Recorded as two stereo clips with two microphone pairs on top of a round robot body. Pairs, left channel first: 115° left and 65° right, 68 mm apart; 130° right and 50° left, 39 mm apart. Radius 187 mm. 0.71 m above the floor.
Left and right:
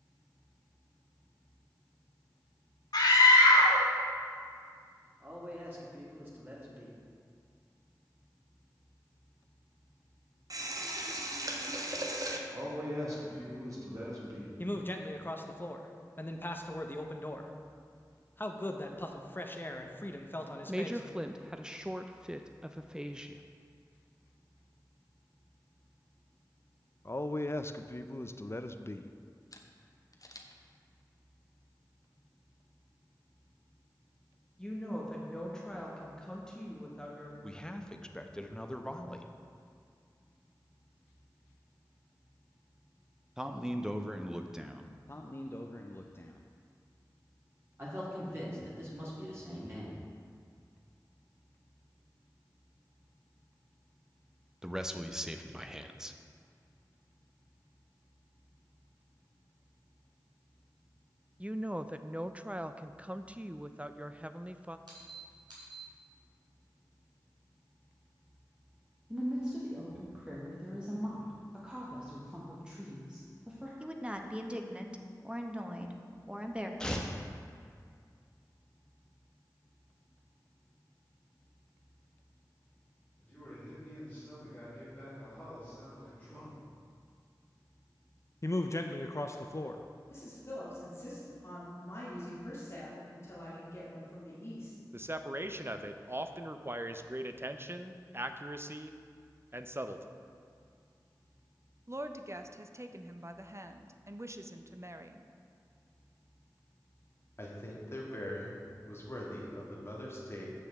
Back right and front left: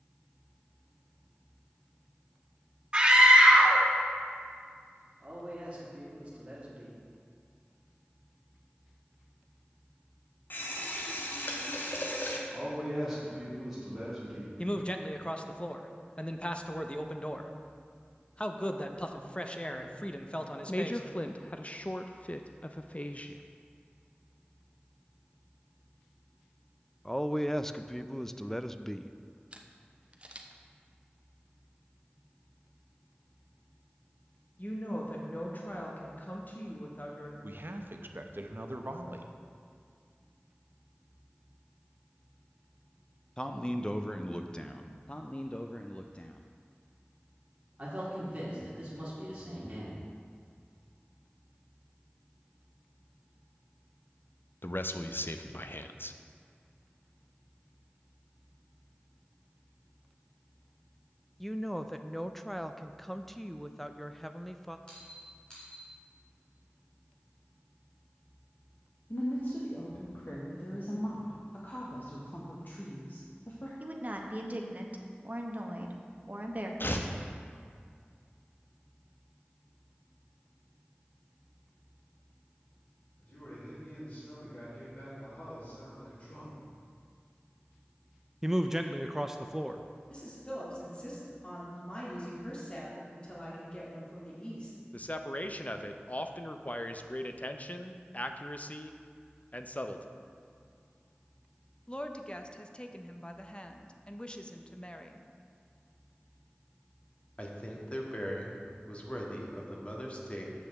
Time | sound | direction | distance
2.9 | a scream | 115° left | 2.5 m
5.2 | a man speaking | 10° right | 2.5 m
10.5 | a running tap | 95° right | 0.9 m
12.5 | a man speaking | 35° right | 3.5 m
14.6 | a man speaking | 175° left | 1.0 m
20.7 | a woman speaking | 120° right | 0.6 m
27.1 | a man speaking | 160° left | 0.6 m
29.5 | a camera shutter | 105° left | 1.1 m
34.6 | a woman speaking | 160° right | 1.4 m
37.4 | a man speaking | 35° left | 0.9 m
43.4 | a man speaking | 105° right | 0.9 m
45.1 | a man speaking | 175° left | 0.6 m
47.8 | a man speaking | 15° right | 1.9 m
54.6 | a man speaking | 140° right | 0.7 m
61.4 | a woman speaking | 55° right | 0.6 m
64.9 | a squeak | 60° right | 3 m
69.1 | a woman speaking | 130° right | 1.6 m
73.8 | a woman speaking | 5° left | 1.0 m
76.8 | tearing paper | 160° right | 0.9 m
83.2 | a man speaking | 175° right | 4 m
88.4 | a man speaking | 125° left | 0.7 m
90.1 | a woman speaking | 170° left | 2.5 m
94.9 | a man speaking | 95° right | 0.7 m
101.9 | a woman speaking | 75° right | 0.8 m
107.4 | a man speaking | 170° left | 1.7 m